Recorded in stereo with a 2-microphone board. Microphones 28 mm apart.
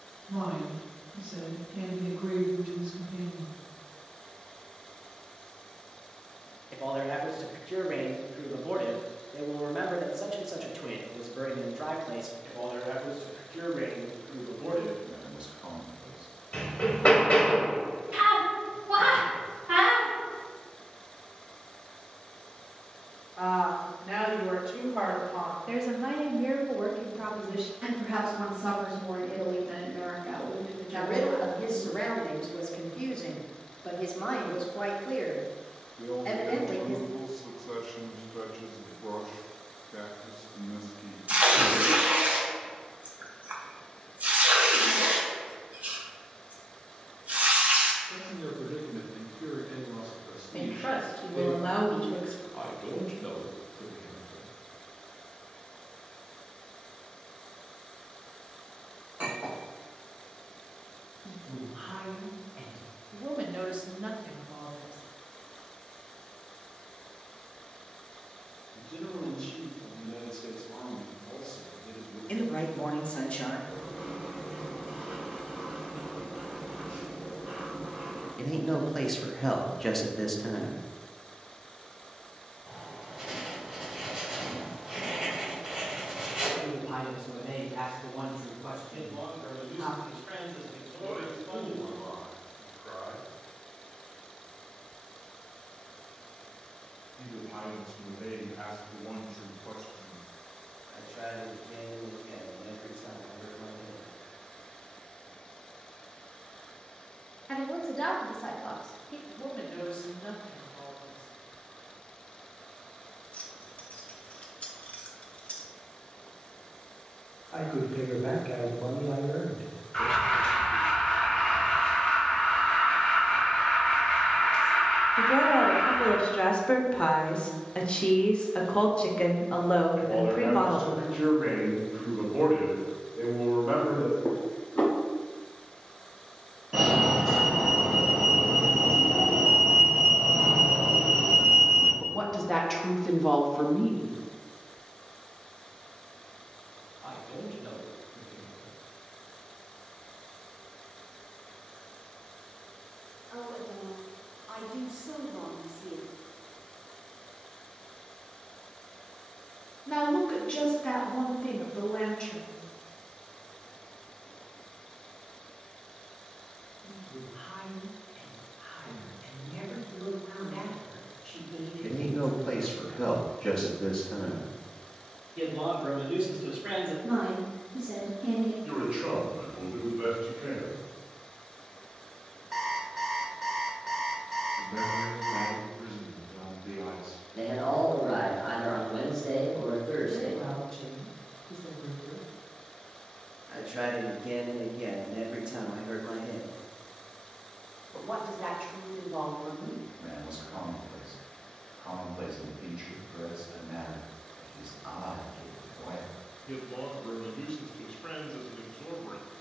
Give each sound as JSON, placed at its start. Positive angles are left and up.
{"t": 0.3, "sound": "a woman speaking", "side_deg": -70, "distance_m": 1.9}
{"t": 6.7, "sound": "a man speaking", "side_deg": -15, "distance_m": 0.7}
{"t": 12.4, "sound": "a man speaking", "side_deg": -50, "distance_m": 1.2}
{"t": 15.0, "sound": "a man speaking", "side_deg": -35, "distance_m": 0.8}
{"t": 16.5, "sound": "hammering", "side_deg": 40, "distance_m": 1.1}
{"t": 18.1, "sound": "a scream", "side_deg": -75, "distance_m": 2.0}
{"t": 23.4, "sound": "a woman speaking", "side_deg": -55, "distance_m": 1.9}
{"t": 25.7, "sound": "a woman speaking", "side_deg": -20, "distance_m": 0.7}
{"t": 27.8, "sound": "a woman speaking", "side_deg": -35, "distance_m": 0.9}
{"t": 30.9, "sound": "a woman speaking", "side_deg": 30, "distance_m": 0.8}
{"t": 36.0, "sound": "a man speaking", "side_deg": 0, "distance_m": 0.7}
{"t": 41.3, "sound": "tearing paper", "side_deg": -60, "distance_m": 0.5}
{"t": 48.0, "sound": "a man speaking", "side_deg": -45, "distance_m": 1.4}
{"t": 50.5, "sound": "a woman speaking", "side_deg": 45, "distance_m": 0.8}
{"t": 52.5, "sound": "a man speaking", "side_deg": 20, "distance_m": 0.7}
{"t": 59.2, "sound": "a clink", "side_deg": -60, "distance_m": 1.9}
{"t": 61.2, "sound": "a woman speaking", "side_deg": -20, "distance_m": 1.4}
{"t": 63.1, "sound": "a woman speaking", "side_deg": -45, "distance_m": 0.7}
{"t": 68.7, "sound": "a man speaking", "side_deg": 25, "distance_m": 1.0}
{"t": 72.3, "sound": "a man speaking", "side_deg": 45, "distance_m": 0.7}
{"t": 73.7, "sound": "writing", "side_deg": -70, "distance_m": 1.5}
{"t": 78.4, "sound": "a man speaking", "side_deg": 10, "distance_m": 0.5}
{"t": 82.7, "sound": "writing", "side_deg": -25, "distance_m": 1.1}
{"t": 86.6, "sound": "a man speaking", "side_deg": -50, "distance_m": 1.6}
{"t": 88.9, "sound": "a man speaking", "side_deg": -40, "distance_m": 1.5}
{"t": 91.0, "sound": "a man speaking", "side_deg": -5, "distance_m": 1.4}
{"t": 97.2, "sound": "a man speaking", "side_deg": 5, "distance_m": 1.1}
{"t": 100.9, "sound": "a man speaking", "side_deg": -65, "distance_m": 1.9}
{"t": 107.5, "sound": "a woman speaking", "side_deg": 15, "distance_m": 0.5}
{"t": 109.3, "sound": "a woman speaking", "side_deg": 45, "distance_m": 1.1}
{"t": 113.3, "sound": "keys jangling", "side_deg": 50, "distance_m": 0.6}
{"t": 117.5, "sound": "a man speaking", "side_deg": 0, "distance_m": 1.2}
{"t": 119.9, "sound": "an alarm", "side_deg": 40, "distance_m": 1.3}
{"t": 125.2, "sound": "a woman speaking", "side_deg": 40, "distance_m": 0.6}
{"t": 130.0, "sound": "a man speaking", "side_deg": -25, "distance_m": 1.6}
{"t": 134.2, "sound": "dishes clattering", "side_deg": 70, "distance_m": 0.9}
{"t": 136.7, "sound": "a fire alarm", "side_deg": -20, "distance_m": 1.4}
{"t": 142.0, "sound": "a woman speaking", "side_deg": 5, "distance_m": 0.6}
{"t": 147.0, "sound": "a man speaking", "side_deg": -35, "distance_m": 1.4}
{"t": 153.3, "sound": "a woman speaking", "side_deg": -30, "distance_m": 1.0}
{"t": 159.9, "sound": "a woman speaking", "side_deg": 35, "distance_m": 0.8}
{"t": 166.8, "sound": "a woman speaking", "side_deg": -10, "distance_m": 1.3}
{"t": 171.8, "sound": "a man speaking", "side_deg": 15, "distance_m": 0.6}
{"t": 175.3, "sound": "a man speaking", "side_deg": -55, "distance_m": 1.9}
{"t": 177.0, "sound": "a woman speaking", "side_deg": -40, "distance_m": 1.3}
{"t": 178.6, "sound": "a man speaking", "side_deg": -65, "distance_m": 1.9}
{"t": 182.5, "sound": "an alarm clock", "side_deg": 0, "distance_m": 0.8}
{"t": 184.6, "sound": "a man speaking", "side_deg": -30, "distance_m": 1.0}
{"t": 187.3, "sound": "a man speaking", "side_deg": 5, "distance_m": 1.1}
{"t": 190.0, "sound": "a woman speaking", "side_deg": 15, "distance_m": 1.2}
{"t": 193.5, "sound": "a man speaking", "side_deg": -35, "distance_m": 0.9}
{"t": 197.9, "sound": "a woman speaking", "side_deg": -60, "distance_m": 1.5}
{"t": 200.0, "sound": "a man speaking", "side_deg": -35, "distance_m": 1.8}
{"t": 206.5, "sound": "a man speaking", "side_deg": 35, "distance_m": 0.6}